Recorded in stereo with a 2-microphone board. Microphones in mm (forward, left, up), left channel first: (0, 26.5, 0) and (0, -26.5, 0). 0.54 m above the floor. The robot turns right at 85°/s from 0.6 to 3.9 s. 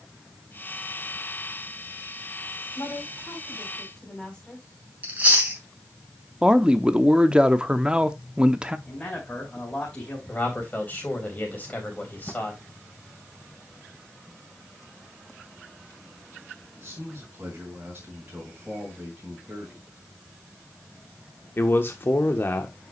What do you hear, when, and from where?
2.8 s a woman speaking: 65° left, 5 m; by 4.7 s 165° left, 5 m
5.0 s chewing: 25° right (ahead or behind), 3.5 m
6.4 s a man speaking: 15° right (ahead or behind), 0.7 m
8.9 s a man speaking: 20° left (ahead or behind), 3.5 m
10.3 s a man speaking: 30° left (ahead or behind), 3.5 m
16.8 s a man speaking: 35° right (ahead or behind), 4 m
21.6 s a man speaking: 40° left (ahead or behind), 1.1 m